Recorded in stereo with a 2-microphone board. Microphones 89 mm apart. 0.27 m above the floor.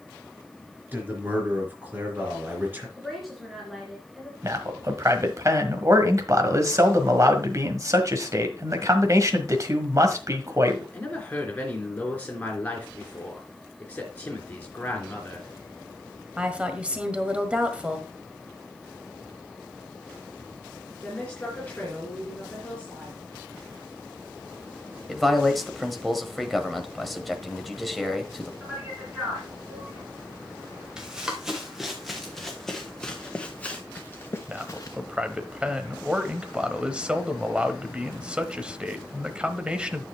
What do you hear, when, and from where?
0.9 s a man speaking: 20° right (ahead or behind), 3.5 m
3.0 s a woman speaking: centre (ahead or behind), 3 m
4.4 s a man speaking: 35° right (ahead or behind), 1.5 m
10.9 s a woman speaking: 15° left (ahead or behind), 3.5 m
16.4 s a woman speaking: 15° right (ahead or behind), 1.5 m
21.0 s a woman speaking: 15° left (ahead or behind), 4 m
25.1 s a man speaking: centre (ahead or behind), 1.3 m
28.6 s a man speaking: 20° right (ahead or behind), 4 m
31.0 s running footsteps: 10° right (ahead or behind), 3.5 m; by 35.0 s 40° left (ahead or behind), 1.5 m
34.5 s a man speaking: 10° right (ahead or behind), 1.0 m